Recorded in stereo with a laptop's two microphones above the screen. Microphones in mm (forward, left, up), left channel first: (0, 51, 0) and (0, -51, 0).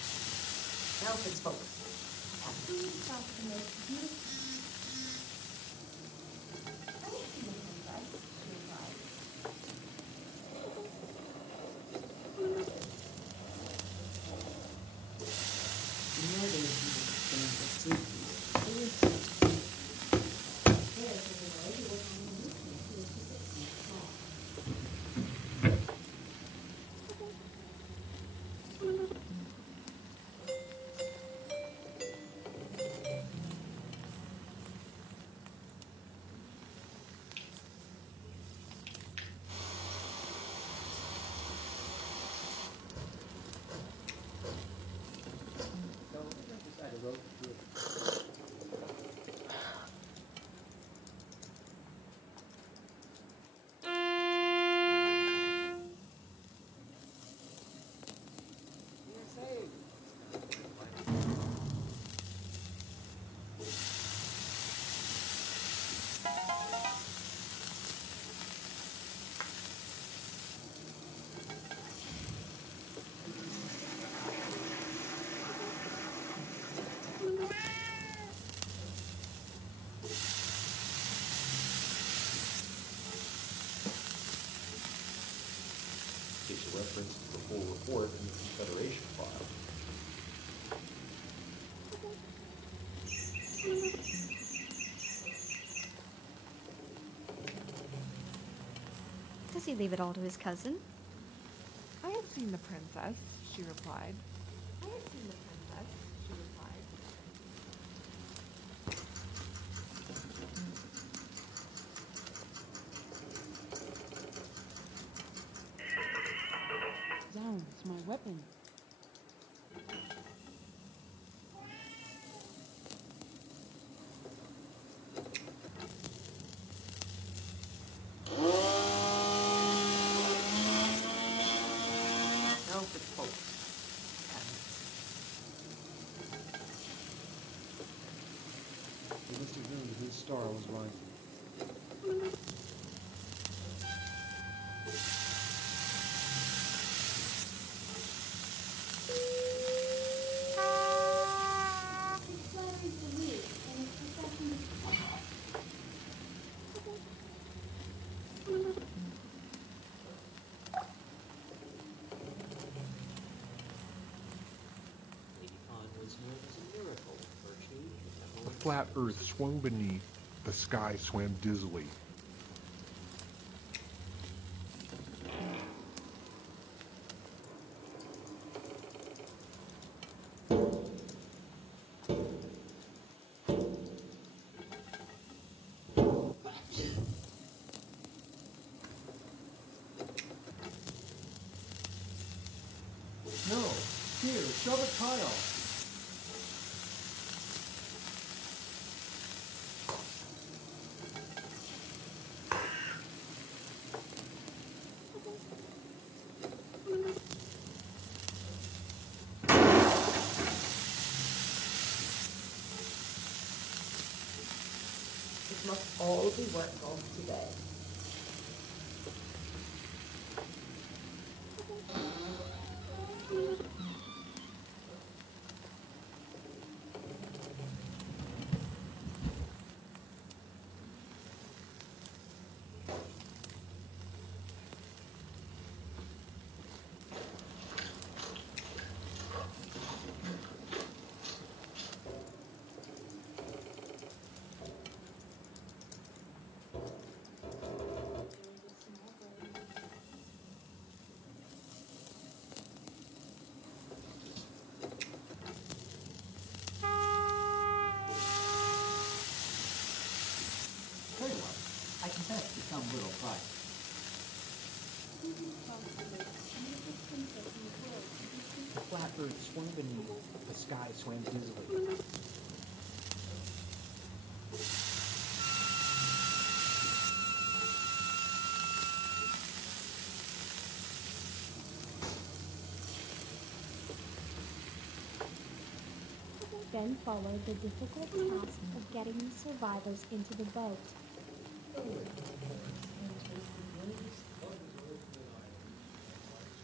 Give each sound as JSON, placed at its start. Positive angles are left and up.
{"t": 1.0, "sound": "a woman speaking", "side_deg": 25, "distance_m": 5.0}
{"t": 2.7, "sound": "a woman speaking", "side_deg": 0, "distance_m": 7.0}
{"t": 4.2, "sound": "a phone buzzing", "side_deg": -35, "distance_m": 4.0}
{"t": 7.0, "sound": "a woman speaking", "side_deg": -40, "distance_m": 4.5}
{"t": 10.2, "sound": "crushing", "side_deg": 80, "distance_m": 2.0}
{"t": 16.2, "sound": "a man speaking", "side_deg": 60, "distance_m": 2.0}
{"t": 17.9, "sound": "knocking", "side_deg": 15, "distance_m": 1.5}
{"t": 20.9, "sound": "a woman speaking", "side_deg": -65, "distance_m": 8.0}
{"t": 24.7, "sound": "a drawer", "side_deg": 10, "distance_m": 6.5}
{"t": 30.5, "sound": "a doorbell", "side_deg": -5, "distance_m": 1.3}
{"t": 33.3, "sound": "a piano", "side_deg": -15, "distance_m": 3.5}
{"t": 37.4, "sound": "cutlery clinking", "side_deg": -90, "distance_m": 6.0}
{"t": 39.5, "sound": "frying", "side_deg": -70, "distance_m": 4.0}
{"t": 42.8, "sound": "chopping", "side_deg": -35, "distance_m": 3.0}
{"t": 46.1, "sound": "a man speaking", "side_deg": 30, "distance_m": 2.5}
{"t": 47.8, "sound": "a gasp", "side_deg": -30, "distance_m": 1.0}
{"t": 53.8, "sound": "a violin", "side_deg": -10, "distance_m": 0.6}
{"t": 59.1, "sound": "a man speaking", "side_deg": 30, "distance_m": 2.5}
{"t": 61.1, "sound": "an explosion", "side_deg": 0, "distance_m": 5.5}
{"t": 66.2, "sound": "a ringtone", "side_deg": -80, "distance_m": 1.0}
{"t": 69.4, "sound": "a clap", "side_deg": 35, "distance_m": 1.5}
{"t": 71.8, "sound": "a sneeze", "side_deg": -5, "distance_m": 7.0}
{"t": 73.3, "sound": "a toilet flushing", "side_deg": 25, "distance_m": 0.8}
{"t": 77.4, "sound": "a cat meowing", "side_deg": -20, "distance_m": 1.1}
{"t": 83.9, "sound": "a snare drum", "side_deg": 25, "distance_m": 1.2}
{"t": 86.5, "sound": "a man speaking", "side_deg": 80, "distance_m": 1.8}
{"t": 93.0, "sound": "laughter", "side_deg": -80, "distance_m": 5.0}
{"t": 97.5, "sound": "a finger snap", "side_deg": 15, "distance_m": 2.5}
{"t": 99.5, "sound": "a woman speaking", "side_deg": 0, "distance_m": 0.5}
{"t": 102.0, "sound": "a woman speaking", "side_deg": 15, "distance_m": 0.7}
{"t": 104.8, "sound": "a woman speaking", "side_deg": 15, "distance_m": 1.4}
{"t": 108.9, "sound": "ticking", "side_deg": -40, "distance_m": 4.0}
{"t": 115.8, "sound": "singing", "side_deg": -5, "distance_m": 5.0}
{"t": 117.3, "sound": "a woman speaking", "side_deg": -45, "distance_m": 0.6}
{"t": 119.9, "sound": "a piano", "side_deg": -25, "distance_m": 4.5}
{"t": 121.5, "sound": "a cat meowing", "side_deg": -70, "distance_m": 9.5}
{"t": 128.3, "sound": "a blender", "side_deg": 65, "distance_m": 1.9}
{"t": 132.7, "sound": "a woman speaking", "side_deg": 10, "distance_m": 2.0}
{"t": 139.3, "sound": "a man speaking", "side_deg": -75, "distance_m": 1.5}
{"t": 143.8, "sound": "a trumpet", "side_deg": -45, "distance_m": 9.5}
{"t": 149.1, "sound": "an alarm", "side_deg": 40, "distance_m": 1.0}
{"t": 150.6, "sound": "a trumpet", "side_deg": -20, "distance_m": 0.5}
{"t": 152.3, "sound": "a woman speaking", "side_deg": -60, "distance_m": 3.5}
{"t": 154.8, "sound": "a guitar", "side_deg": 45, "distance_m": 1.9}
{"t": 160.7, "sound": "dripping", "side_deg": 10, "distance_m": 0.9}
{"t": 165.3, "sound": "a man speaking", "side_deg": 65, "distance_m": 3.0}
{"t": 168.4, "sound": "a man speaking", "side_deg": -20, "distance_m": 0.6}
{"t": 175.3, "sound": "a dropped coin", "side_deg": -80, "distance_m": 4.0}
{"t": 180.5, "sound": "tapping", "side_deg": -65, "distance_m": 0.6}
{"t": 186.4, "sound": "a sneeze", "side_deg": -60, "distance_m": 3.0}
{"t": 188.8, "sound": "snoring", "side_deg": -35, "distance_m": 2.0}
{"t": 193.4, "sound": "a man speaking", "side_deg": -45, "distance_m": 2.0}
{"t": 199.9, "sound": "breaking glass", "side_deg": -25, "distance_m": 2.5}
{"t": 202.5, "sound": "a bird", "side_deg": -75, "distance_m": 7.5}
{"t": 209.4, "sound": "a door slam", "side_deg": -20, "distance_m": 1.5}
{"t": 215.5, "sound": "a woman speaking", "side_deg": 40, "distance_m": 4.0}
{"t": 221.9, "sound": "a cupboard door", "side_deg": -65, "distance_m": 3.5}
{"t": 227.7, "sound": "a cupboard door", "side_deg": 55, "distance_m": 6.5}
{"t": 232.9, "sound": "a gunshot", "side_deg": -55, "distance_m": 6.5}
{"t": 237.1, "sound": "a splash", "side_deg": -85, "distance_m": 8.0}
{"t": 242.1, "sound": "tapping", "side_deg": 70, "distance_m": 2.5}
{"t": 248.3, "sound": "a woman speaking", "side_deg": 55, "distance_m": 3.5}
{"t": 253.9, "sound": "scissors", "side_deg": -70, "distance_m": 9.0}
{"t": 256.8, "sound": "a trumpet", "side_deg": -70, "distance_m": 0.5}
{"t": 261.2, "sound": "a man speaking", "side_deg": 15, "distance_m": 8.0}
{"t": 265.2, "sound": "a woman speaking", "side_deg": 75, "distance_m": 1.9}
{"t": 268.7, "sound": "a man speaking", "side_deg": -55, "distance_m": 1.4}
{"t": 275.4, "sound": "a flute", "side_deg": -60, "distance_m": 1.6}
{"t": 282.0, "sound": "a gunshot", "side_deg": 35, "distance_m": 1.0}
{"t": 286.7, "sound": "a woman speaking", "side_deg": -60, "distance_m": 1.0}
{"t": 291.7, "sound": "a woman speaking", "side_deg": -35, "distance_m": 4.5}
{"t": 294.3, "sound": "a man speaking", "side_deg": -75, "distance_m": 4.5}